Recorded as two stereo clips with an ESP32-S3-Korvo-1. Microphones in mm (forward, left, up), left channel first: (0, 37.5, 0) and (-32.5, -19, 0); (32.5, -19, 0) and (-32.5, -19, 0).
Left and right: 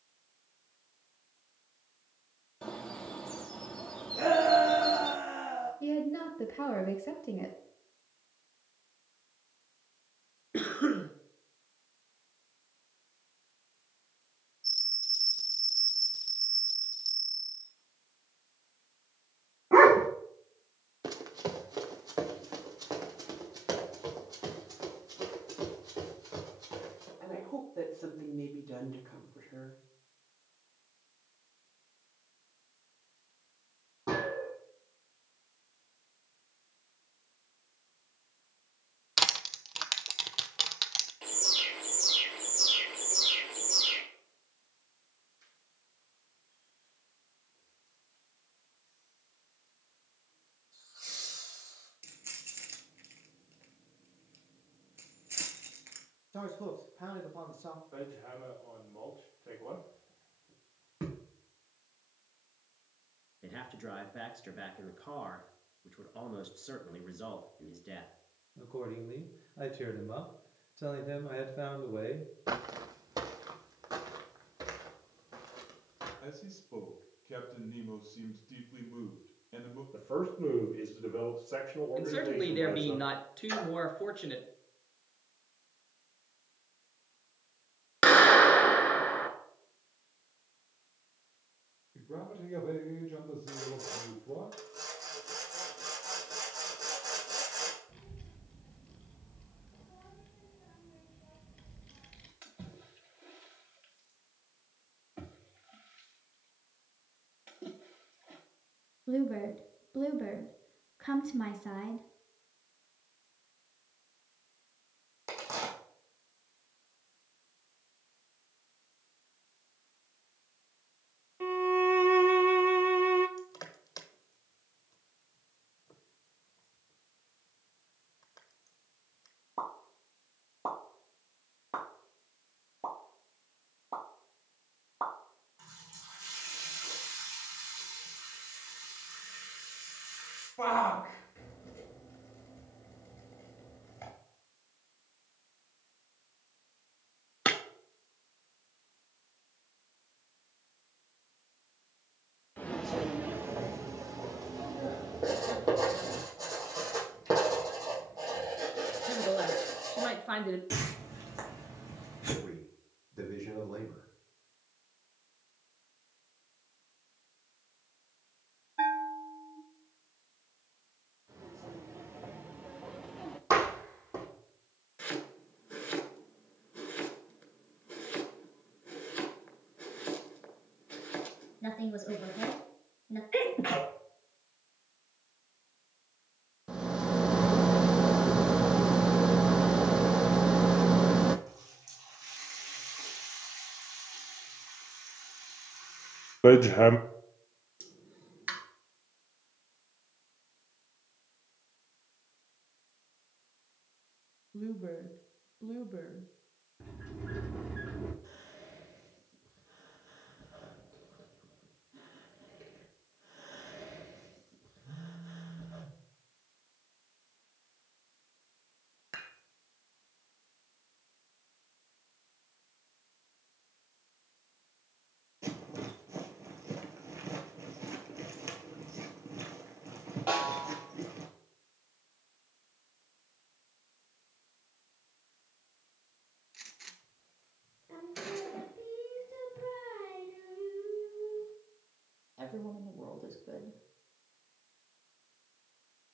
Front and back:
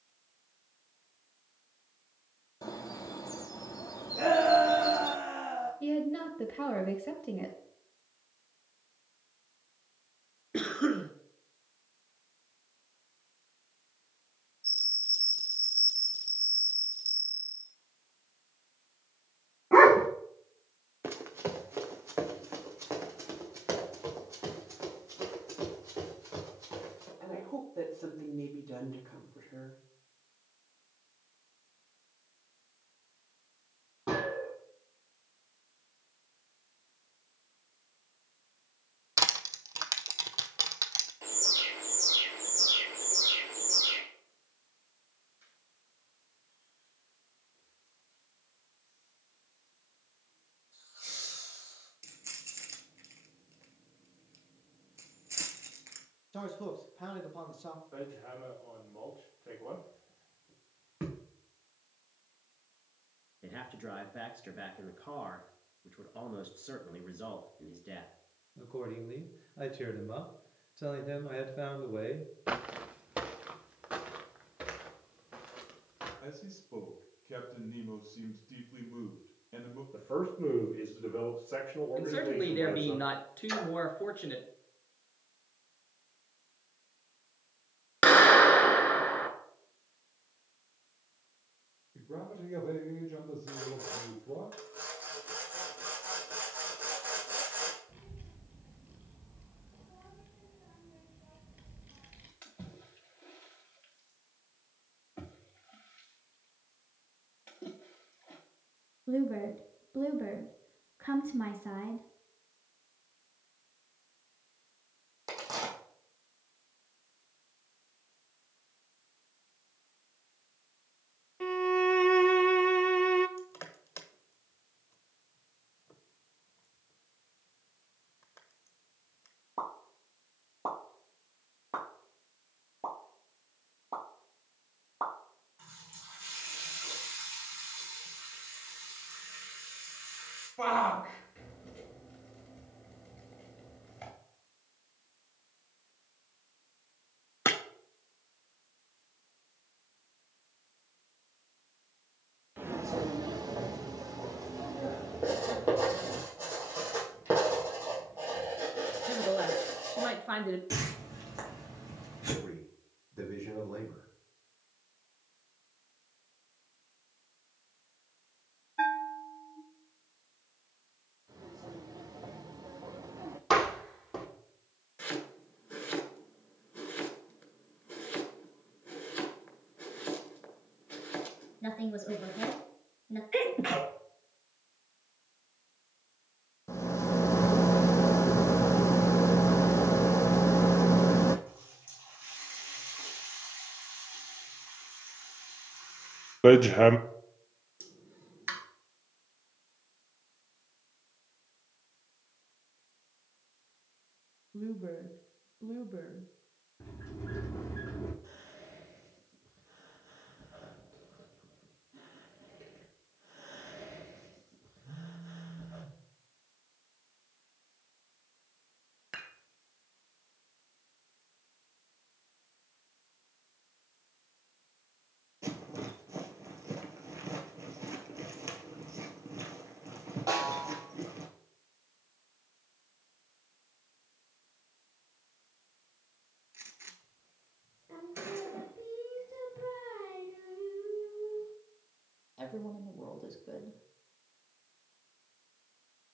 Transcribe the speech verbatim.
He had not the power of accepting it. And I hope that something may be done to comfort her. Tar's hooves pounding upon the soft Sledgehammer on mulch. Take one. They'd have to drive Baxter back in the car, which would almost certainly result in his death. Accordingly, I cheered him up, telling him I had found a way. As he spoke, Captain Nemo seemed deeply moved, and emo- The first move is to develop sectional organization. And certainly there be some... not two more fortunate. The gravity of age and the zeal of youth, what? Bluebird, Bluebird, come to my side. Fuck! Nevertheless, she might find it. Three. Division of labor. Nothing was overhead. Nothing. Sledgehammer. Bluebird, Bluebird. Everyone in the world is good.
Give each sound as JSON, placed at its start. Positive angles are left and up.
{"t": 2.6, "sound": "a bird", "azimuth_deg": -15, "distance_m": 0.8}
{"t": 4.2, "sound": "a shout", "azimuth_deg": -115, "distance_m": 4.0}
{"t": 5.8, "sound": "a woman speaking", "azimuth_deg": 60, "distance_m": 1.6}
{"t": 10.5, "sound": "a cough", "azimuth_deg": 55, "distance_m": 1.2}
{"t": 14.6, "sound": "a bell", "azimuth_deg": -130, "distance_m": 1.9}
{"t": 19.7, "sound": "a dog barking", "azimuth_deg": -80, "distance_m": 2.5}
{"t": 21.0, "sound": "running footsteps", "azimuth_deg": -125, "distance_m": 1.4}
{"t": 27.2, "sound": "a woman speaking", "azimuth_deg": -145, "distance_m": 5.0}
{"t": 34.1, "sound": "a gunshot", "azimuth_deg": -115, "distance_m": 4.0}
{"t": 39.2, "sound": "crushing", "azimuth_deg": 150, "distance_m": 0.6}
{"t": 41.2, "sound": "an alarm", "azimuth_deg": 165, "distance_m": 1.9}
{"t": 45.4, "sound": "laughter", "azimuth_deg": -125, "distance_m": 5.5}
{"t": 52.0, "sound": "keys jangling", "azimuth_deg": -155, "distance_m": 1.1}
{"t": 56.3, "sound": "a man speaking", "azimuth_deg": -85, "distance_m": 2.5}
{"t": 57.9, "sound": "hammering", "azimuth_deg": -125, "distance_m": 4.5}
{"t": 63.4, "sound": "a man speaking", "azimuth_deg": 170, "distance_m": 1.8}
{"t": 68.6, "sound": "a man speaking", "azimuth_deg": -110, "distance_m": 2.0}
{"t": 72.5, "sound": "footsteps", "azimuth_deg": -110, "distance_m": 0.6}
{"t": 76.2, "sound": "a man speaking", "azimuth_deg": -145, "distance_m": 3.0}
{"t": 79.9, "sound": "a man speaking", "azimuth_deg": -125, "distance_m": 4.5}
{"t": 82.0, "sound": "a man speaking", "azimuth_deg": -5, "distance_m": 1.4}
{"t": 83.5, "sound": "a splash", "azimuth_deg": -90, "distance_m": 2.0}
{"t": 88.0, "sound": "a clap", "azimuth_deg": 20, "distance_m": 1.5}
{"t": 92.0, "sound": "a man speaking", "azimuth_deg": 180, "distance_m": 2.5}
{"t": 93.5, "sound": "sawing", "azimuth_deg": -120, "distance_m": 1.5}
{"t": 97.9, "sound": "a child speaking", "azimuth_deg": 125, "distance_m": 1.6}
{"t": 102.4, "sound": "a splash", "azimuth_deg": -60, "distance_m": 2.5}
{"t": 109.1, "sound": "a woman speaking", "azimuth_deg": 165, "distance_m": 1.6}
{"t": 115.3, "sound": "a crack", "azimuth_deg": -160, "distance_m": 3.5}
{"t": 121.4, "sound": "a violin", "azimuth_deg": -70, "distance_m": 0.6}
{"t": 123.4, "sound": "crushing", "azimuth_deg": 50, "distance_m": 1.0}
{"t": 129.6, "sound": "a pop", "azimuth_deg": -150, "distance_m": 3.0}
{"t": 135.6, "sound": "a running tap", "azimuth_deg": -125, "distance_m": 4.5}
{"t": 140.6, "sound": "a shout", "azimuth_deg": 75, "distance_m": 1.9}
{"t": 147.4, "sound": "breaking glass", "azimuth_deg": 5, "distance_m": 0.8}
{"t": 152.6, "sound": "footsteps", "azimuth_deg": 120, "distance_m": 0.9}
{"t": 155.2, "sound": "writing", "azimuth_deg": -125, "distance_m": 3.5}
{"t": 159.1, "sound": "a woman speaking", "azimuth_deg": -160, "distance_m": 1.6}
{"t": 160.7, "sound": "a whoosh", "azimuth_deg": -150, "distance_m": 4.0}
{"t": 162.4, "sound": "a man speaking", "azimuth_deg": -135, "distance_m": 3.5}
{"t": 168.8, "sound": "a bell", "azimuth_deg": -70, "distance_m": 3.0}
{"t": 171.3, "sound": "footsteps", "azimuth_deg": -160, "distance_m": 1.6}
{"t": 173.5, "sound": "a door slam", "azimuth_deg": -90, "distance_m": 3.0}
{"t": 175.0, "sound": "chopping", "azimuth_deg": 25, "distance_m": 1.7}
{"t": 181.6, "sound": "a woman speaking", "azimuth_deg": 45, "distance_m": 1.6}
{"t": 183.3, "sound": "a sneeze", "azimuth_deg": 110, "distance_m": 1.2}
{"t": 186.7, "sound": "a rattle", "azimuth_deg": -45, "distance_m": 0.6}
{"t": 191.5, "sound": "a running tap", "azimuth_deg": -120, "distance_m": 4.5}
{"t": 196.4, "sound": "hammering", "azimuth_deg": 90, "distance_m": 0.6}
{"t": 197.8, "sound": "a pop", "azimuth_deg": -160, "distance_m": 1.5}
{"t": 204.5, "sound": "a woman speaking", "azimuth_deg": 165, "distance_m": 1.4}
{"t": 206.8, "sound": "a sliding door", "azimuth_deg": -45, "distance_m": 1.4}
{"t": 208.2, "sound": "whispering", "azimuth_deg": -145, "distance_m": 2.5}
{"t": 214.8, "sound": "a phone buzzing", "azimuth_deg": -100, "distance_m": 3.0}
{"t": 219.1, "sound": "dishes clattering", "azimuth_deg": -110, "distance_m": 1.5}
{"t": 225.4, "sound": "a rattle", "azimuth_deg": -150, "distance_m": 1.3}
{"t": 230.3, "sound": "a snare drum", "azimuth_deg": -170, "distance_m": 2.5}
{"t": 236.5, "sound": "a gunshot", "azimuth_deg": 155, "distance_m": 1.0}
{"t": 237.9, "sound": "singing", "azimuth_deg": -160, "distance_m": 1.4}
{"t": 242.4, "sound": "a woman speaking", "azimuth_deg": -70, "distance_m": 2.5}